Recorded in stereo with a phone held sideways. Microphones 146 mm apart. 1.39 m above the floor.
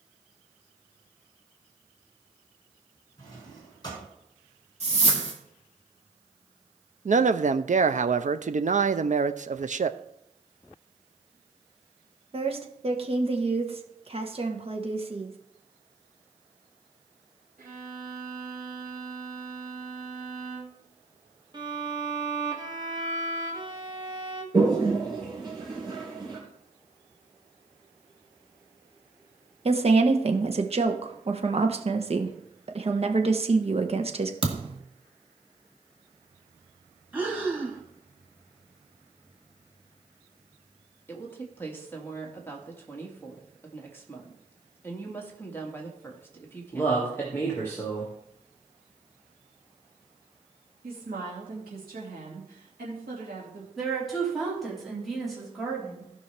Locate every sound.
3.2 s a drawer: 30° left (ahead or behind), 5 m
4.8 s a whoosh: 50° right (ahead or behind), 3.5 m
7.0 s a man speaking: 55° right (ahead or behind), 0.5 m
12.3 s a woman speaking: 40° right (ahead or behind), 1.3 m
17.6 s a violin: 75° right (ahead or behind), 2.5 m
21.5 s a violin: 30° right (ahead or behind), 1.3 m
24.5 s a toilet flushing: 30° right (ahead or behind), 4 m
29.6 s a woman speaking: 45° right (ahead or behind), 1.0 m
34.4 s a thud: 40° right (ahead or behind), 1.4 m
37.1 s breathing: 10° right (ahead or behind), 1.1 m
41.1 s a woman speaking: 15° left (ahead or behind), 1.8 m
46.7 s a man speaking: 15° left (ahead or behind), 1.9 m
50.8 s a woman speaking: 85° right, 3 m
53.8 s a woman speaking: centre (ahead or behind), 4 m